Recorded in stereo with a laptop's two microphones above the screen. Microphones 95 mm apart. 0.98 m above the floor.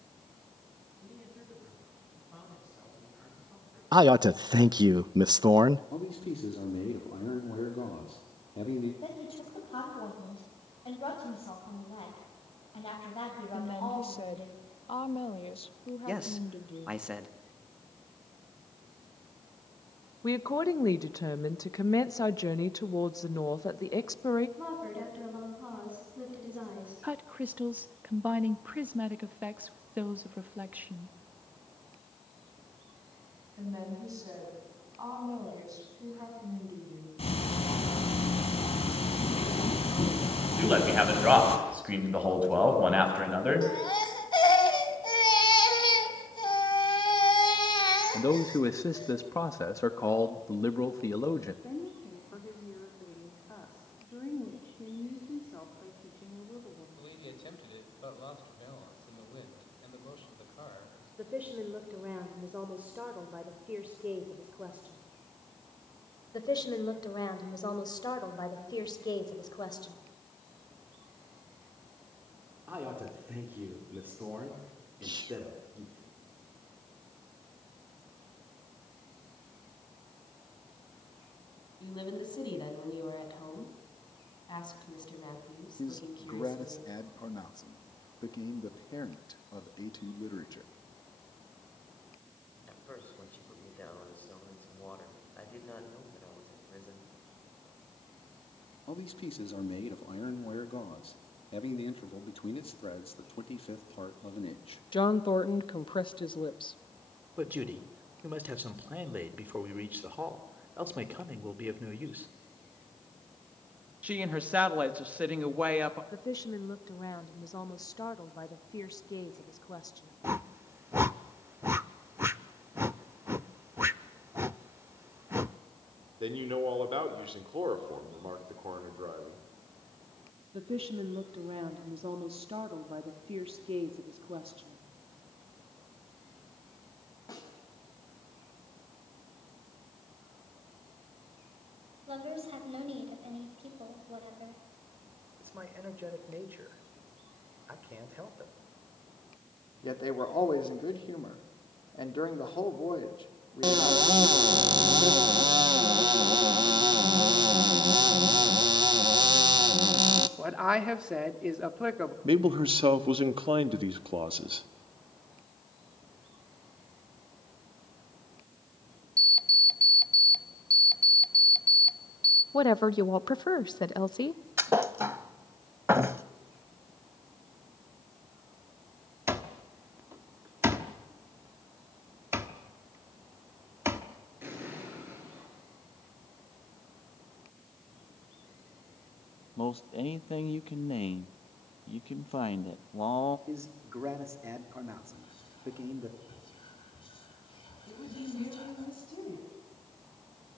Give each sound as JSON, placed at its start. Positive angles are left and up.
{"t": 1.0, "sound": "a man speaking", "side_deg": -5, "distance_m": 9.5}
{"t": 3.9, "sound": "a man speaking", "side_deg": -45, "distance_m": 0.5}
{"t": 5.9, "sound": "a man speaking", "side_deg": 75, "distance_m": 2.5}
{"t": 9.0, "sound": "a woman speaking", "side_deg": 60, "distance_m": 6.0}
{"t": 13.5, "sound": "a woman speaking", "side_deg": 70, "distance_m": 1.7}
{"t": 16.1, "sound": "a man speaking", "side_deg": -10, "distance_m": 1.6}
{"t": 20.2, "sound": "a woman speaking", "side_deg": 35, "distance_m": 1.0}
{"t": 24.6, "sound": "a woman speaking", "side_deg": -15, "distance_m": 9.0}
{"t": 27.0, "sound": "a woman speaking", "side_deg": -15, "distance_m": 1.5}
{"t": 33.6, "sound": "a woman speaking", "side_deg": -35, "distance_m": 9.5}
{"t": 37.2, "sound": "ticking", "side_deg": 85, "distance_m": 4.0}
{"t": 40.6, "sound": "a man speaking", "side_deg": -15, "distance_m": 6.0}
{"t": 43.6, "sound": "a baby crying", "side_deg": 50, "distance_m": 2.0}
{"t": 48.1, "sound": "a man speaking", "side_deg": 30, "distance_m": 1.1}
{"t": 51.6, "sound": "a woman speaking", "side_deg": 25, "distance_m": 2.5}
{"t": 57.0, "sound": "a man speaking", "side_deg": 55, "distance_m": 5.5}
{"t": 61.2, "sound": "a woman speaking", "side_deg": -15, "distance_m": 3.5}
{"t": 66.3, "sound": "a woman speaking", "side_deg": 45, "distance_m": 4.5}
{"t": 72.7, "sound": "a man speaking", "side_deg": -20, "distance_m": 3.5}
{"t": 75.0, "sound": "whispering", "side_deg": -50, "distance_m": 0.7}
{"t": 81.8, "sound": "a woman speaking", "side_deg": 50, "distance_m": 6.5}
{"t": 85.8, "sound": "a man speaking", "side_deg": 40, "distance_m": 1.6}
{"t": 92.7, "sound": "a man speaking", "side_deg": 15, "distance_m": 4.5}
{"t": 98.9, "sound": "a man speaking", "side_deg": 70, "distance_m": 2.0}
{"t": 104.9, "sound": "a woman speaking", "side_deg": 55, "distance_m": 1.2}
{"t": 107.4, "sound": "a man speaking", "side_deg": -20, "distance_m": 3.0}
{"t": 114.0, "sound": "a woman speaking", "side_deg": -15, "distance_m": 1.2}
{"t": 116.1, "sound": "a woman speaking", "side_deg": 35, "distance_m": 1.3}
{"t": 120.2, "sound": "a whoosh", "side_deg": -25, "distance_m": 0.7}
{"t": 126.2, "sound": "a man speaking", "side_deg": -60, "distance_m": 3.5}
{"t": 130.5, "sound": "a woman speaking", "side_deg": -70, "distance_m": 1.9}
{"t": 137.3, "sound": "a snare drum", "side_deg": 35, "distance_m": 6.0}
{"t": 142.1, "sound": "a woman speaking", "side_deg": -75, "distance_m": 6.0}
{"t": 145.4, "sound": "a man speaking", "side_deg": -20, "distance_m": 4.0}
{"t": 149.8, "sound": "a man speaking", "side_deg": 55, "distance_m": 3.0}
{"t": 153.6, "sound": "a cupboard door", "side_deg": -50, "distance_m": 0.9}
{"t": 160.4, "sound": "a man speaking", "side_deg": -10, "distance_m": 2.5}
{"t": 162.2, "sound": "a man speaking", "side_deg": -60, "distance_m": 1.4}
{"t": 169.2, "sound": "an alarm clock", "side_deg": 10, "distance_m": 0.9}
{"t": 172.5, "sound": "a woman speaking", "side_deg": 45, "distance_m": 0.6}
{"t": 174.6, "sound": "a thud", "side_deg": -25, "distance_m": 0.8}
{"t": 179.3, "sound": "an alarm clock", "side_deg": -25, "distance_m": 1.2}
{"t": 184.4, "sound": "an explosion", "side_deg": -20, "distance_m": 6.5}
{"t": 189.6, "sound": "a man speaking", "side_deg": 75, "distance_m": 0.6}
{"t": 193.5, "sound": "a man speaking", "side_deg": -30, "distance_m": 2.5}
{"t": 195.1, "sound": "whispering", "side_deg": 65, "distance_m": 4.5}
{"t": 197.9, "sound": "a woman speaking", "side_deg": 60, "distance_m": 10.0}